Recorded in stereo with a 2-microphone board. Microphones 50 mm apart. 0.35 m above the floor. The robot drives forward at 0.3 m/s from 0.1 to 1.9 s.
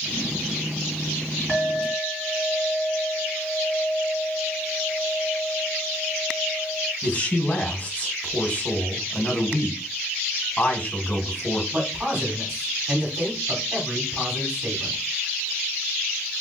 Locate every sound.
1.5 s a clink: 15° left (ahead or behind), 1.7 m
7.0 s a man speaking: 30° left (ahead or behind), 1.2 m
11.7 s a man speaking: 25° right (ahead or behind), 1.9 m